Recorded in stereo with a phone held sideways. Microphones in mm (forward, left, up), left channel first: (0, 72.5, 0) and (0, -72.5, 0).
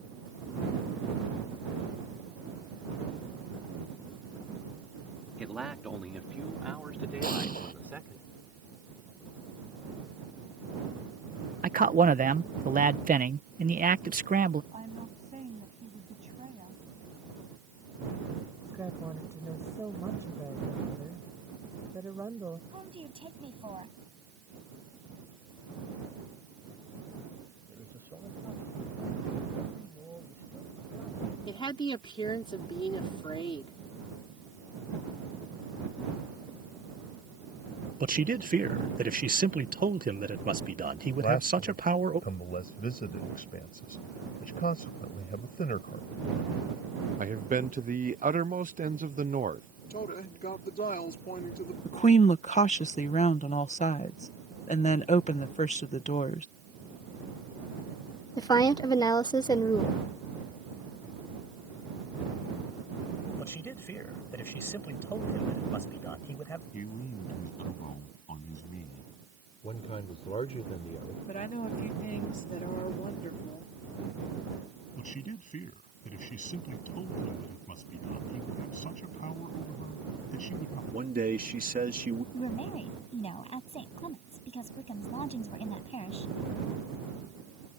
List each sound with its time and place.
5.4 s a man speaking: 5° right (ahead or behind); by 8.2 s 10° right (ahead or behind)
7.2 s an explosion: 75° left (ahead or behind)
11.6 s a man speaking: 70° right (ahead or behind)
14.7 s a woman speaking: 55° right (ahead or behind)
18.7 s a woman speaking: 20° right (ahead or behind)
22.7 s a woman speaking: 40° right (ahead or behind)
27.7 s a man speaking: 15° right (ahead or behind)
31.5 s a woman speaking: 35° left (ahead or behind)
38.0 s a man speaking: 75° right (ahead or behind)
41.2 s a man speaking: 85° left
47.2 s a man speaking: 65° right (ahead or behind)
49.9 s a woman speaking: 80° left
51.9 s a woman speaking: 55° left (ahead or behind)
58.4 s a woman speaking: 30° left (ahead or behind)
63.4 s a man speaking: 15° left (ahead or behind)
66.7 s a man speaking: 60° left (ahead or behind)
69.6 s a man speaking: 45° left (ahead or behind)
71.3 s a woman speaking: 60° left (ahead or behind)
75.0 s a man speaking: 60° left (ahead or behind)
80.9 s a man speaking: 80° right
82.3 s a woman speaking: 45° left (ahead or behind)